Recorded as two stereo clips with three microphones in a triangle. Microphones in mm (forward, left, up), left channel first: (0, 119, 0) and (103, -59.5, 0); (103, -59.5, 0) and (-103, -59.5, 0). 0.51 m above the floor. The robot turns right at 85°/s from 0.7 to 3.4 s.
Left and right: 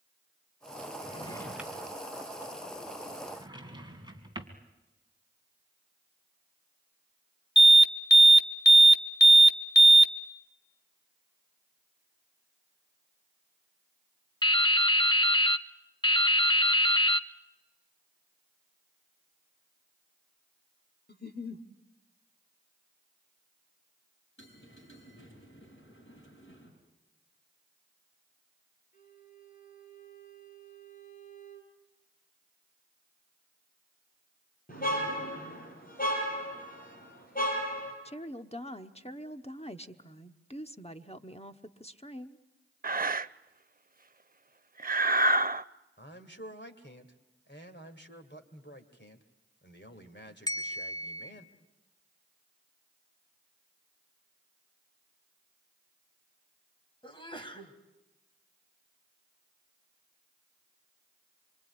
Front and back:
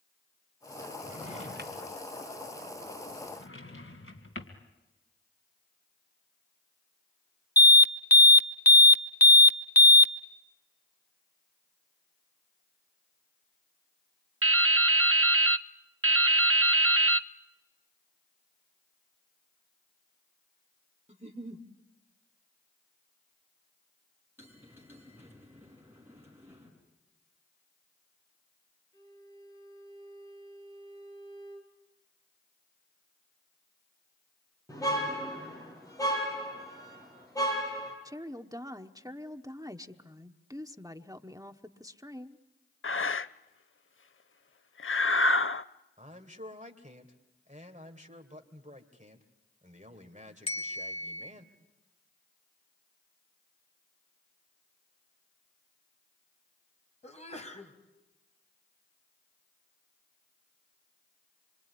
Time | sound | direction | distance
1.0 | a drawer | 170° left | 2 m
7.6 | an alarm | 100° left | 1.1 m
14.4 | dripping | 175° right | 0.6 m
21.1 | a giggle | 130° left | 1.6 m
24.4 | a bell | 100° left | 7 m
28.9 | a violin | 70° left | 4.5 m
34.7 | a car horn | 75° left | 6 m
38.0 | a woman speaking | 125° left | 1.1 m
42.8 | breathing | 10° right | 0.5 m
46.0 | a man speaking | 130° left | 2.5 m
50.5 | a bell | 55° left | 1.5 m
57.0 | a sneeze | 55° left | 2.5 m